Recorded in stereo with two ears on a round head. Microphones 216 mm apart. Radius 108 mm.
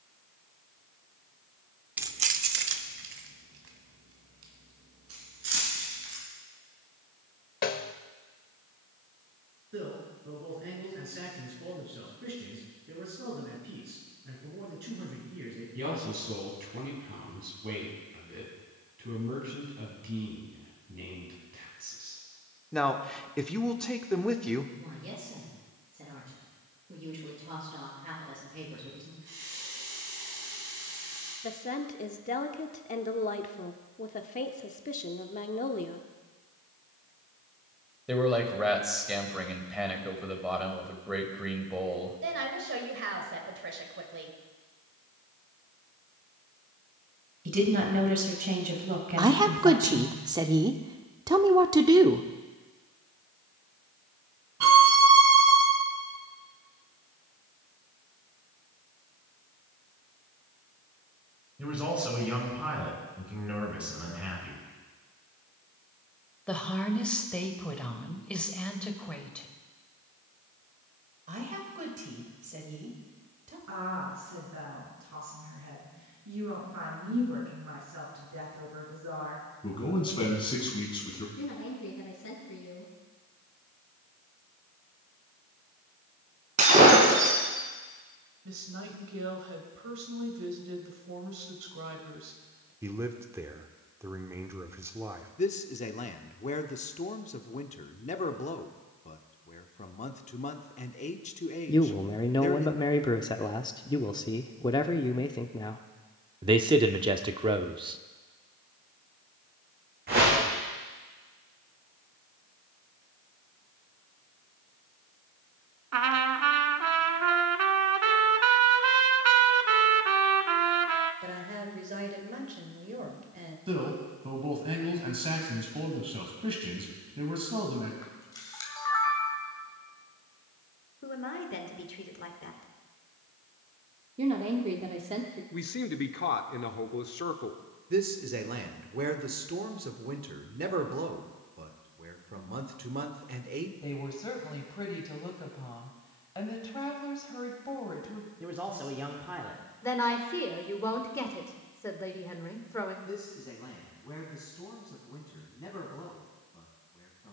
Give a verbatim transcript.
Still, though both Angles and Saxons called themselves Christians, they were seldom at peace, and for more than two hundred years they He also sold twenty pounds weight of it to a merchant of Dean named Taxus. Now, if you will take them with you, "Why, yes, sir," said Archie, who usually tossed off half a dozen papers with his mouth. The scent is delicate and delightful, with a faint suspicion of magnolia. They were like rats scampering in panic over the bottom of a great green bowl. "Then I will show you how," said Patricia quickly. He did not notice her change of look. "I have good teeth," said he. "Tell me what to do." There was also a young pilot, looking nervous and unhappy. "The harness they put on is antiquated." "I have good teeth," said he. "Ah," said Belle, tossing her head, "you won't find me working myself to death over a bazaar." "We'll go and spend six weeks with your—" "You're not angry that I sent for you?" Miss Nightingale had personally visited the former subscribers. He lived there the remainder of his life. This is a land where the storms of winter never blow, but where from month to month and age to age... You will marry no one but Mary Bruce at last, you will see, whatever you may think now. They sit in majestic rows. In New York, and still, though both Angles and Saxons called themselves Christians, they were seldom at... Who am I, then, to be treated like that? You're not angry that I sent for... We seem to be caught in a hopeless circle. This is a land where the storms of winter never blow, but where from month to month and age... They were certainly pretty to look upon, and the travelers hurried forward to... There was also a young pilot. "Then I fear you won't get it," said Lady Henry, throwing... This is a land where the storms of winter never blow, but where from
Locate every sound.
2.0 s keys jangling: 5° right (ahead or behind), 0.5 m; by 6.2 s 70° right (ahead or behind), 5 m
7.6 s a snare drum: 35° left (ahead or behind), 0.8 m
9.7 s a man speaking: 45° right (ahead or behind), 7.5 m
15.8 s a man speaking: 35° right (ahead or behind), 4.5 m
22.7 s a man speaking: 5° left (ahead or behind), 1.0 m
24.8 s a woman speaking: 35° right (ahead or behind), 8 m
29.2 s a running tap: 50° right (ahead or behind), 8.5 m
31.4 s a woman speaking: 30° left (ahead or behind), 1.1 m
38.1 s a man speaking: 5° right (ahead or behind), 2.5 m
42.2 s a woman speaking: 50° right (ahead or behind), 2.5 m
47.5 s a woman speaking: 35° right (ahead or behind), 2.5 m
49.2 s a woman speaking: 20° right (ahead or behind), 0.8 m
54.6 s a violin: 75° right (ahead or behind), 3 m
61.6 s a man speaking: 5° right (ahead or behind), 5.5 m
66.5 s a woman speaking: 5° left (ahead or behind), 1.8 m
71.3 s a woman speaking: 35° right (ahead or behind), 2.5 m
73.7 s a woman speaking: 80° right, 6.5 m
79.6 s a man speaking: 20° left (ahead or behind), 4 m
81.4 s a woman speaking: 65° left (ahead or behind), 5 m
86.6 s breaking glass: 30° right (ahead or behind), 3.5 m
88.5 s a woman speaking: 60° right (ahead or behind), 2.5 m
92.8 s a man speaking: 10° right (ahead or behind), 1.0 m
95.4 s a man speaking: 30° left (ahead or behind), 0.9 m
101.7 s a man speaking: 15° left (ahead or behind), 0.7 m
106.4 s a man speaking: 20° right (ahead or behind), 0.7 m
110.1 s a whoosh: 40° right (ahead or behind), 7 m
115.9 s a trumpet: 75° right (ahead or behind), 0.9 m
121.2 s a woman speaking: 35° right (ahead or behind), 2.5 m
123.7 s a man speaking: 25° right (ahead or behind), 3 m
128.0 s a camera shutter: 15° left (ahead or behind), 2.5 m
131.0 s a woman speaking: 45° left (ahead or behind), 1.7 m
134.2 s a woman speaking: 25° right (ahead or behind), 1.0 m
135.5 s a man speaking: 45° left (ahead or behind), 0.9 m
137.9 s a man speaking: 40° right (ahead or behind), 1.3 m
143.8 s a woman speaking: 20° left (ahead or behind), 2.5 m
148.4 s a man speaking: 10° right (ahead or behind), 1.5 m
149.8 s a woman speaking: 10° left (ahead or behind), 1.6 m
153.1 s a man speaking: 15° left (ahead or behind), 5 m